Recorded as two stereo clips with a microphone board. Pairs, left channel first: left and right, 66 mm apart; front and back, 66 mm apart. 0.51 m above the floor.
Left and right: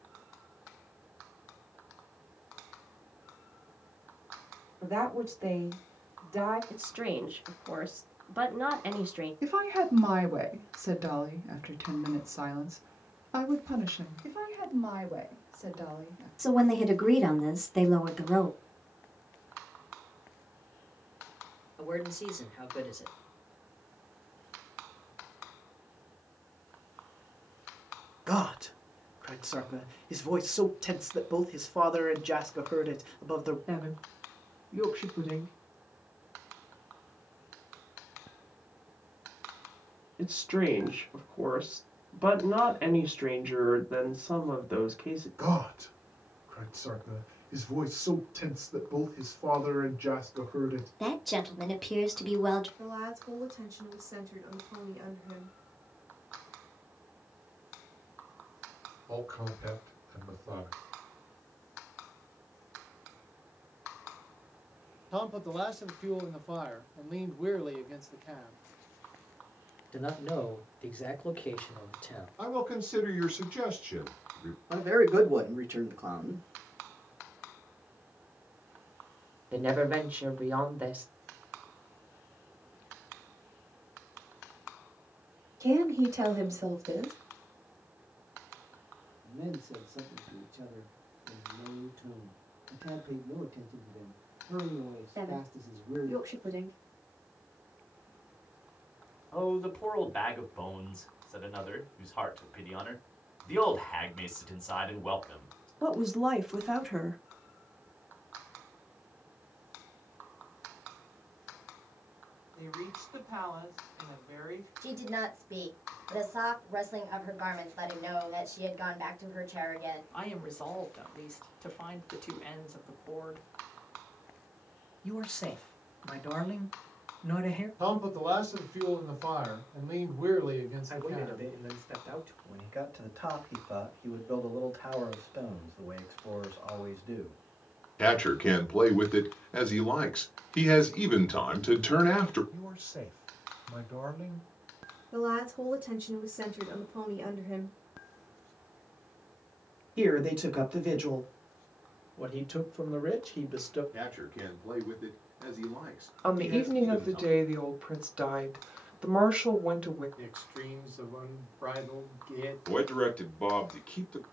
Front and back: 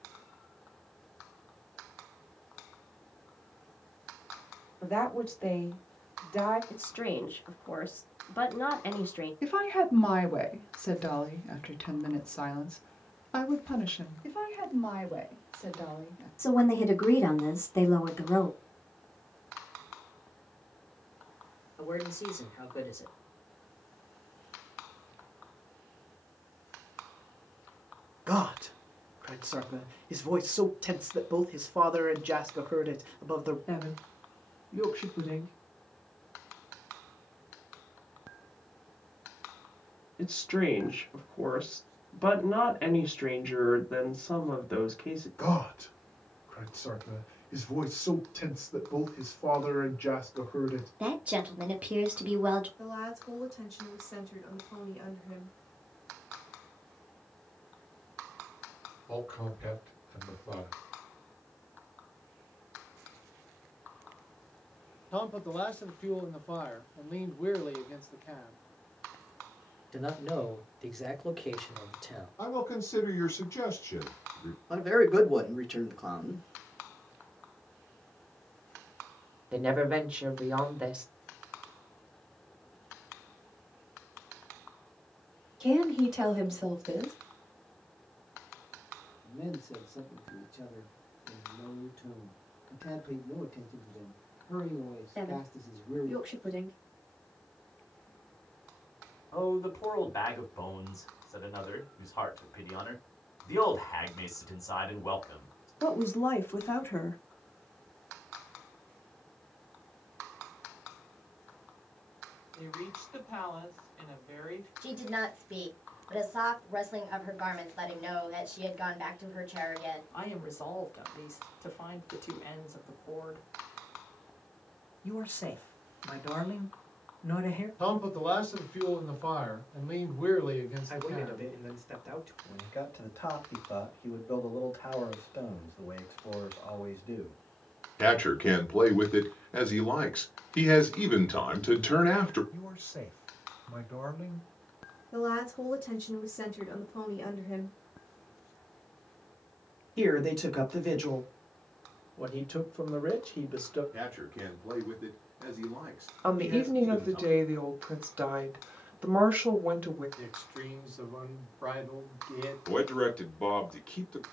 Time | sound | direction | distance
4.8 | a woman speaking | 70° right | 1.7 m
6.7 | a woman speaking | 40° right | 0.8 m
9.4 | a woman speaking | 70° right | 1.0 m
14.2 | a woman speaking | 75° right | 1.7 m
16.4 | a woman speaking | straight ahead | 0.9 m
21.8 | a man speaking | straight ahead | 1.2 m
28.3 | a man speaking | 150° right | 0.7 m
33.7 | a woman speaking | 45° right | 1.1 m
40.2 | a woman speaking | 55° right | 1.1 m
45.4 | a man speaking | 70° right | 1.6 m
51.0 | a woman speaking | 175° left | 0.7 m
52.8 | a woman speaking | 90° right | 2 m
59.1 | a man speaking | 105° right | 2.5 m
65.1 | a man speaking | 10° right | 0.7 m
69.9 | a man speaking | 80° left | 0.7 m
72.4 | a man speaking | 25° right | 1.5 m
74.7 | a man speaking | 90° right | 1.0 m
79.5 | a woman speaking | 125° right | 0.8 m
85.6 | a woman speaking | 100° right | 2 m
89.2 | a man speaking | 75° right | 1.3 m
95.2 | a woman speaking | 100° right | 2.5 m
99.3 | a man speaking | 10° left | 1.4 m
105.8 | a woman speaking | 10° right | 0.7 m
112.6 | a woman speaking | 85° right | 2.5 m
114.8 | a woman speaking | 115° right | 1.6 m
120.1 | a woman speaking | 15° left | 1.2 m
125.0 | a man speaking | 20° left | 1.0 m
127.8 | a man speaking | 70° right | 2 m
130.9 | a man speaking | 95° right | 1.4 m
132.4 | a man speaking | 50° right | 1.4 m
138.0 | a man speaking | 40° left | 0.8 m
142.5 | a man speaking | 45° right | 1.7 m
145.1 | a woman speaking | 55° right | 1.1 m
150.0 | a man speaking | 80° right | 1.4 m
152.2 | a man speaking | 5° right | 0.9 m
153.9 | a man speaking | 135° right | 1.4 m
156.2 | a woman speaking | 145° right | 0.9 m
160.2 | a man speaking | 130° right | 1.4 m
162.7 | a man speaking | 50° left | 0.8 m